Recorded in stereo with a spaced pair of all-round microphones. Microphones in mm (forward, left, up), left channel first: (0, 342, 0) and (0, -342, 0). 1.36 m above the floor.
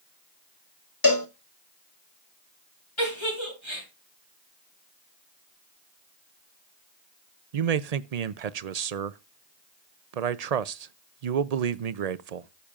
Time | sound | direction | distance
1.0 | a cowbell | 30° left (ahead or behind) | 1.1 m
3.0 | a giggle | 45° left (ahead or behind) | 9.5 m
7.5 | a man speaking | 65° right (ahead or behind) | 0.7 m